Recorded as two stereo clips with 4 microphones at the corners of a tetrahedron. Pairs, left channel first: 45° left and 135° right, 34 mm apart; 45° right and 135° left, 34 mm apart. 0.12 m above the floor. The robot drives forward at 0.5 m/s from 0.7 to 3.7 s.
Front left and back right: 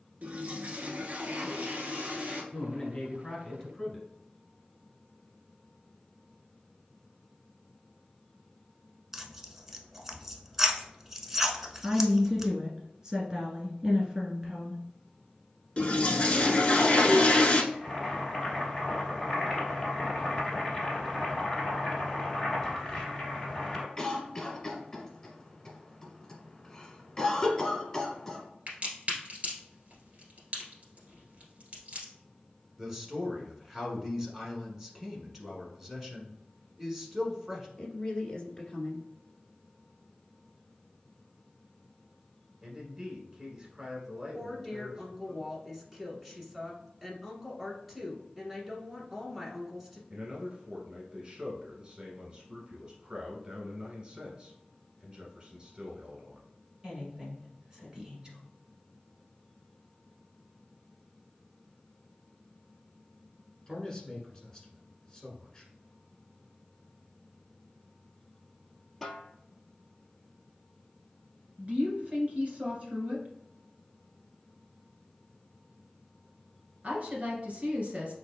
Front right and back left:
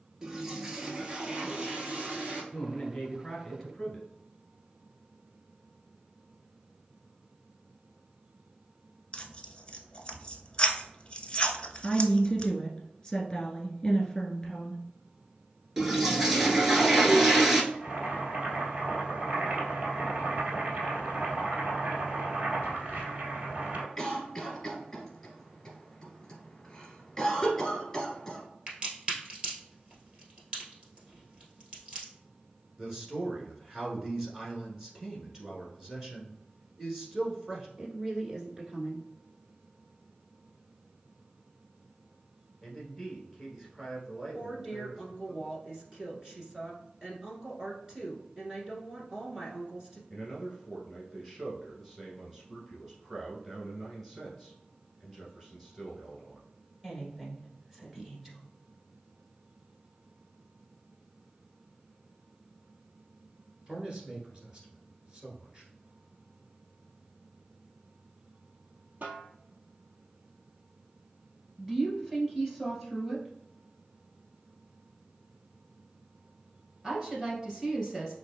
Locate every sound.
0.2 s a toilet flushing: 155° right, 0.8 m; by 2.4 s 170° right, 1.5 m
2.5 s a man speaking: 5° left, 1.6 m; by 4.1 s 10° left, 1.3 m
9.1 s tearing paper: 70° right, 0.5 m
11.8 s a woman speaking: 100° right, 1.1 m
15.8 s a toilet flushing: 65° left, 0.7 m
17.7 s boiling: 115° left, 1.8 m
24.0 s a cough: 15° left, 1.3 m
28.7 s a crack: 175° right, 1.8 m
32.8 s a man speaking: 160° left, 1.1 m
37.8 s a woman speaking: 110° left, 1.7 m
42.6 s a man speaking: 175° right, 1.1 m
44.3 s a woman speaking: 145° left, 1.3 m
50.1 s a man speaking: 160° right, 1.1 m
56.8 s a woman speaking: 170° right, 1.3 m
63.7 s a man speaking: 85° left, 1.4 m
69.0 s a snare drum: 125° left, 1.2 m
71.6 s a woman speaking: 160° right, 1.8 m
76.8 s a woman speaking: 165° right, 1.8 m